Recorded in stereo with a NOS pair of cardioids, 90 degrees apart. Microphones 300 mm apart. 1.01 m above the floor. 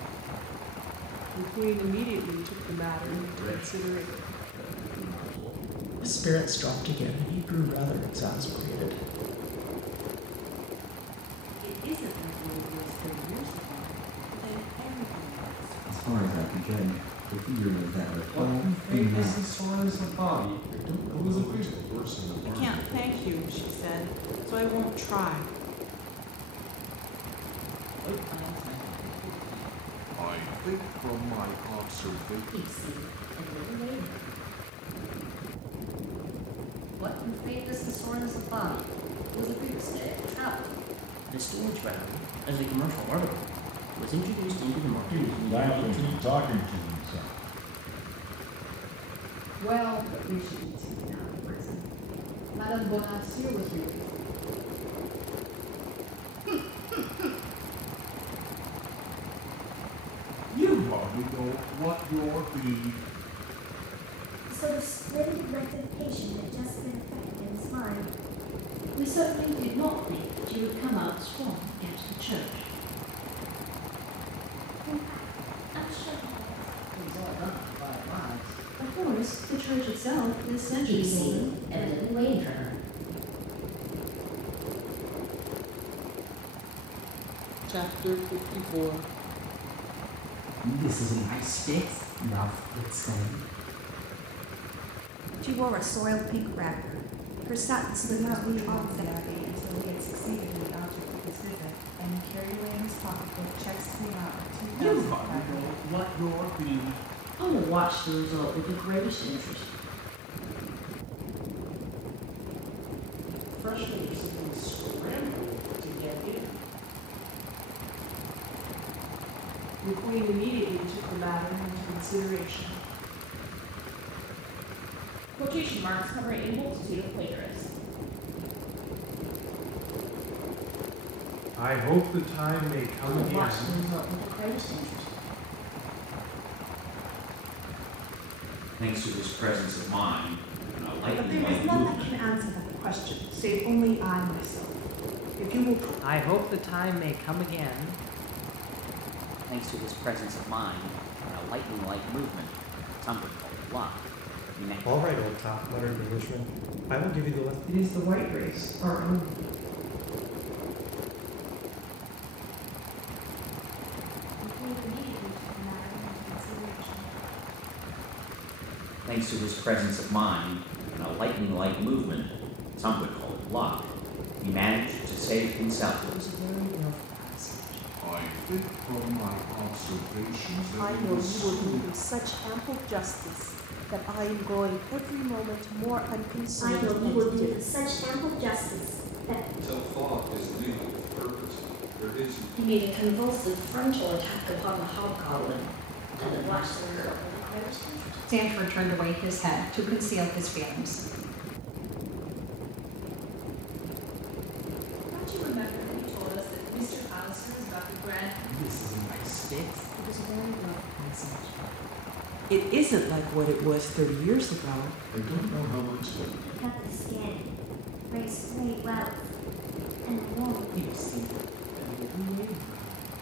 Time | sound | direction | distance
1.4 | a woman speaking | 35° right | 0.5 m
3.0 | a man speaking | 50° right | 1.4 m
6.0 | a woman speaking | 45° left | 0.8 m
11.6 | a woman speaking | 45° right | 1.0 m
15.9 | a man speaking | 50° right | 1.5 m
18.3 | a man speaking | 35° right | 1.5 m
20.7 | a man speaking | 30° right | 0.9 m
22.4 | a woman speaking | 60° left | 0.7 m
28.0 | a man speaking | 55° right | 1.6 m
30.2 | a man speaking | 65° right | 0.6 m
32.5 | a woman speaking | 40° right | 1.0 m
37.0 | a man speaking | 50° right | 1.0 m
41.3 | a man speaking | 45° right | 0.8 m
45.1 | a man speaking | 5° left | 0.8 m
49.6 | a woman speaking | 50° right | 1.3 m
56.5 | laughter | 35° right | 0.6 m
60.5 | a man speaking | 35° right | 1.6 m
64.5 | a woman speaking | 60° right | 1.6 m
69.0 | a woman speaking | 65° right | 1.7 m
74.9 | a woman speaking | 65° right | 1.9 m
76.9 | a man speaking | 55° right | 1.7 m
78.8 | a woman speaking | 50° right | 1.4 m
80.9 | a woman speaking | 55° right | 1.7 m
87.7 | a woman speaking | 15° right | 0.6 m
90.6 | a man speaking | 30° right | 1.4 m
95.4 | a woman speaking | 50° right | 0.7 m
98.0 | a woman speaking | 15° right | 1.0 m
104.8 | a man speaking | 50° right | 0.8 m
107.4 | a woman speaking | 45° right | 1.2 m
113.5 | a woman speaking | 55° right | 1.8 m
119.8 | a woman speaking | 60° right | 1.6 m
125.4 | a woman speaking | 35° right | 0.8 m
131.6 | a man speaking | 40° right | 1.2 m
133.1 | a woman speaking | 25° right | 1.3 m
138.8 | a man speaking | 45° right | 2.0 m
141.2 | a woman speaking | 40° right | 1.0 m
146.0 | a man speaking | 60° left | 0.6 m
149.5 | a man speaking | 10° right | 0.5 m
154.8 | a man speaking | 35° left | 0.7 m
157.7 | a woman speaking | 35° right | 1.3 m
164.4 | a woman speaking | 20° left | 0.8 m
169.1 | a man speaking | 10° right | 0.8 m
176.0 | a woman speaking | 65° left | 0.8 m
178.0 | a man speaking | 60° right | 1.6 m
180.8 | a woman speaking | 10° right | 0.5 m
186.6 | a woman speaking | 35° right | 1.1 m
189.5 | a man speaking | 65° right | 2 m
192.6 | a woman speaking | 50° right | 1.9 m
196.2 | a woman speaking | 55° right | 2.0 m
198.3 | a woman speaking | 70° right | 1.0 m
205.1 | a woman speaking | 60° right | 2.0 m
208.4 | a man speaking | 30° right | 0.9 m
210.0 | a woman speaking | 65° left | 0.7 m
212.5 | a woman speaking | 65° right | 0.7 m
215.1 | a man speaking | 65° right | 2.5 m
216.4 | a woman speaking | 65° right | 1.1 m
220.7 | a woman speaking | 30° right | 1.4 m